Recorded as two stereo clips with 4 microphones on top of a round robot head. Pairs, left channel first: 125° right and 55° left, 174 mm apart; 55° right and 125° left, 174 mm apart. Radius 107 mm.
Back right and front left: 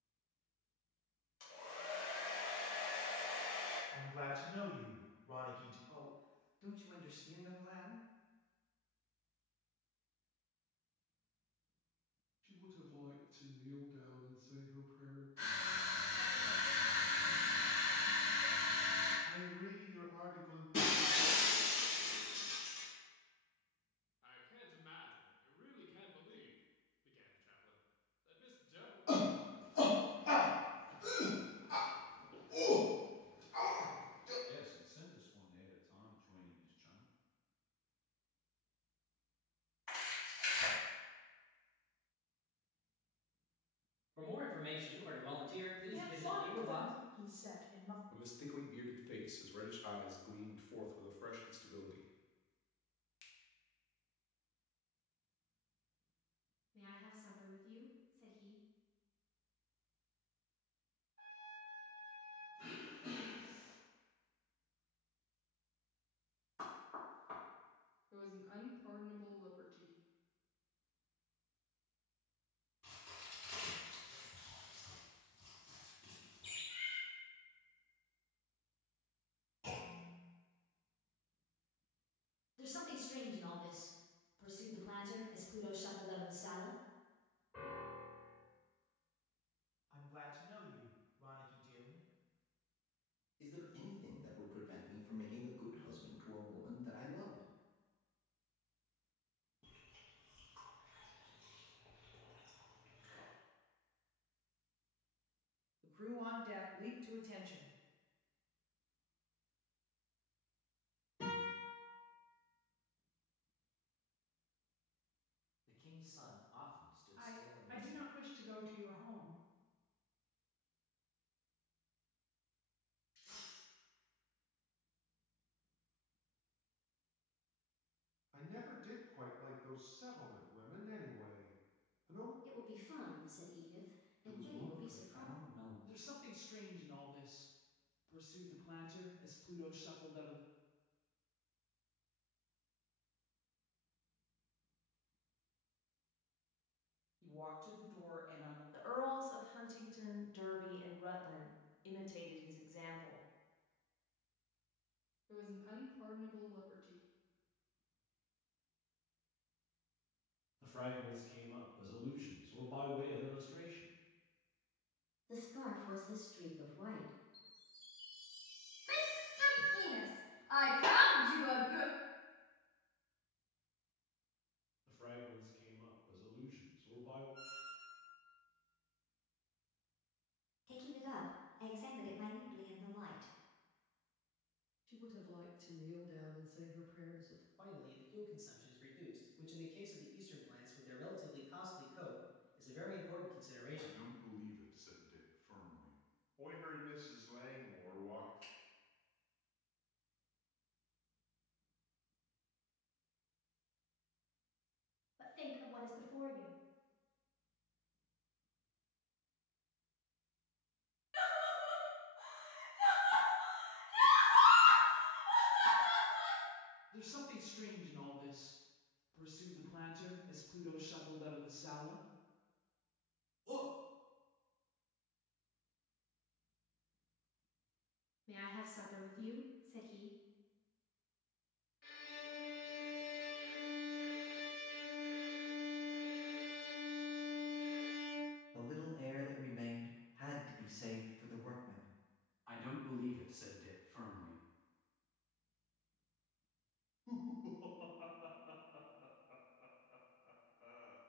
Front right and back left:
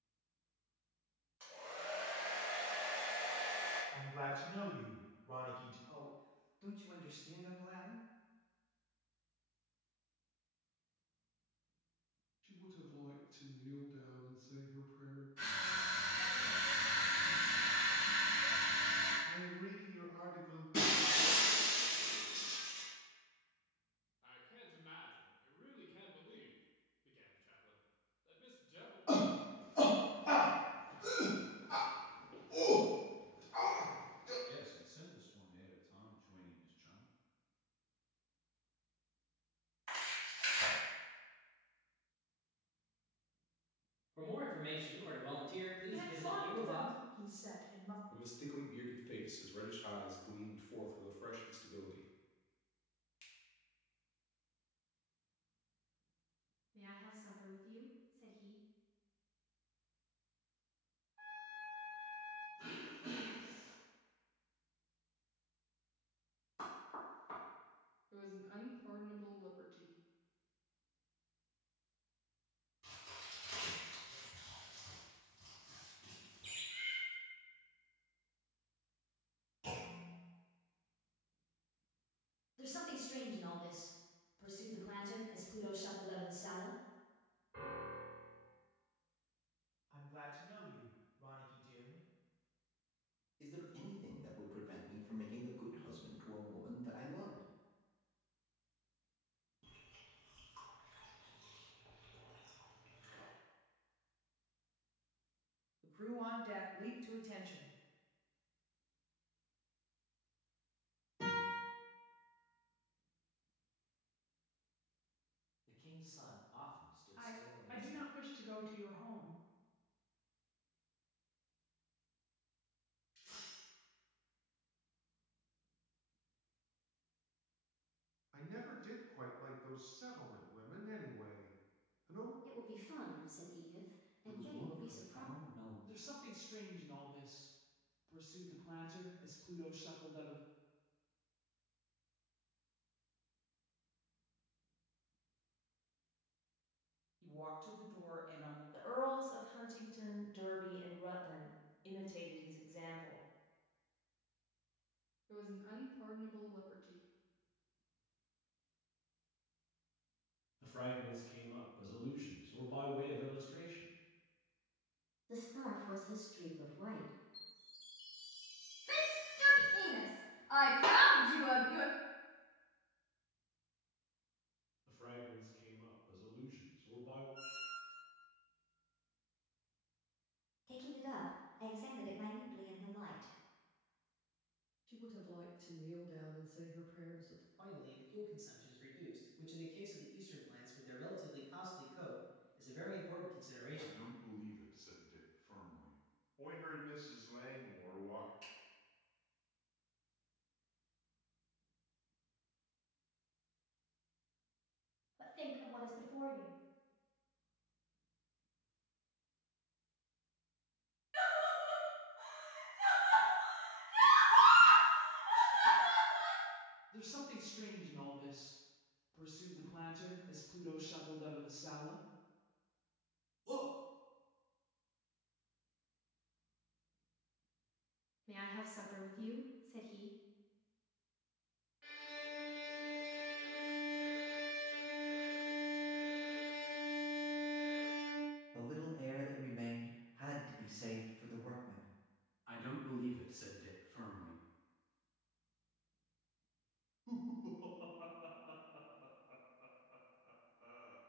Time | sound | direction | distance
1.4 | a hair dryer | 155° right | 0.6 m
3.9 | a man speaking | 155° right | 1.3 m
5.9 | a man speaking | 135° right | 1.0 m
12.4 | a woman speaking | 130° left | 1.4 m
15.4 | crushing | 155° left | 1.8 m
19.2 | a man speaking | 135° left | 1.5 m
20.7 | breaking glass | 75° right | 1.1 m
24.2 | a man speaking | 110° right | 0.6 m
29.1 | a shout | 135° right | 1.1 m
34.5 | a man speaking | 140° left | 1.6 m
39.9 | tearing paper | 150° left | 1.9 m
44.2 | a man speaking | 65° left | 1.0 m
45.9 | a woman speaking | 110° left | 0.9 m
48.1 | a man speaking | 105° right | 0.6 m
53.2 | a finger snap | 110° right | 0.5 m
56.7 | a woman speaking | 155° left | 1.0 m
61.2 | a trumpet | 90° left | 0.9 m
62.6 | throat clearing | 155° left | 0.8 m
66.6 | knocking | 20° right | 0.7 m
68.1 | a woman speaking | 160° left | 1.3 m
72.8 | a crack | 155° left | 1.6 m
76.4 | a bird | 175° left | 0.6 m
79.6 | a clunk | 130° left | 1.5 m
82.6 | a woman speaking | 100° right | 0.8 m
87.5 | a piano | 140° left | 1.7 m
89.9 | a man speaking | 140° left | 1.7 m
93.4 | a man speaking | 145° right | 0.8 m
99.6 | chewing | 135° left | 0.6 m
105.8 | a woman speaking | 90° left | 0.5 m
111.2 | a guitar | 170° right | 1.3 m
115.7 | a man speaking | 110° right | 0.6 m
117.2 | a woman speaking | 60° left | 0.8 m
123.2 | a dropped coin | 140° right | 1.9 m
128.3 | a man speaking | 110° left | 0.6 m
132.4 | a woman speaking | 130° right | 0.9 m
134.2 | a man speaking | 135° left | 1.4 m
135.9 | a woman speaking | 160° right | 0.9 m
147.2 | a woman speaking | 125° left | 0.7 m
148.7 | a woman speaking | 115° right | 0.7 m
155.3 | a woman speaking | 165° left | 1.1 m
160.6 | a man speaking | 30° right | 0.7 m
165.3 | a woman speaking | 155° left | 1.0 m
167.3 | a chime | 15° left | 0.5 m
168.9 | a shout | 130° right | 0.7 m
170.8 | a snare drum | 95° left | 0.5 m
174.9 | a man speaking | 150° left | 1.2 m
177.3 | a squeak | 170° right | 0.6 m
180.7 | a woman speaking | 125° right | 0.8 m
184.9 | a woman speaking | 140° right | 0.9 m
187.6 | a man speaking | 145° left | 1.4 m
193.8 | a man speaking | 120° right | 0.7 m
196.4 | a man speaking | 25° right | 0.6 m
198.4 | a finger snap | 155° left | 1.1 m
205.2 | a woman speaking | 170° right | 1.0 m
211.1 | a scream | 175° left | 0.8 m
216.9 | a woman speaking | 130° right | 0.7 m
223.5 | a shout | 100° left | 1.2 m
228.3 | a woman speaking | 140° right | 0.9 m
231.8 | a violin | 150° right | 0.7 m
238.5 | a man speaking | 160° right | 0.7 m
242.5 | a man speaking | 140° left | 1.6 m
247.1 | laughter | 140° left | 0.9 m